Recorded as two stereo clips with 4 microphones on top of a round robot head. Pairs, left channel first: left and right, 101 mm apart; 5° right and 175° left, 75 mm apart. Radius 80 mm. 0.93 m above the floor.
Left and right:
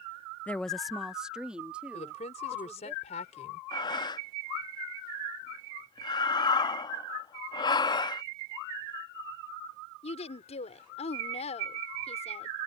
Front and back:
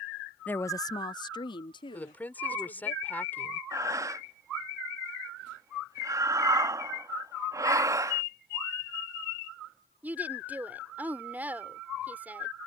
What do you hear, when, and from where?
0.5 s a woman speaking: 35° left; by 2.9 s 10° right
1.9 s a woman speaking: 60° left
3.7 s breathing: 135° left
10.0 s a woman speaking: 105° left